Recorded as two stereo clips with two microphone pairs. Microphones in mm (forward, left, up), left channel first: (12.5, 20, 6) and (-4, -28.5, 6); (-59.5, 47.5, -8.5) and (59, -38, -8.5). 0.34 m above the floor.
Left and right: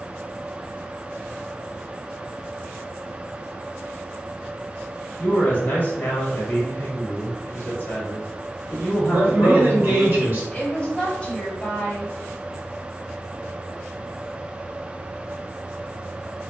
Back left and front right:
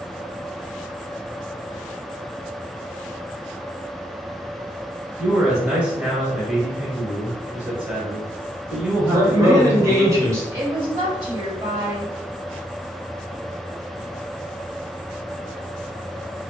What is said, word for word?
You are as nice now as my baby kangaroo, she said sadly, but you will have to But grow men before you'll be. ages. It was left here by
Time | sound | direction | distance
5.2 | a man speaking | 40° left | 1.3 m
9.1 | a man speaking | 95° right | 1.5 m
10.5 | a woman speaking | 25° left | 1.8 m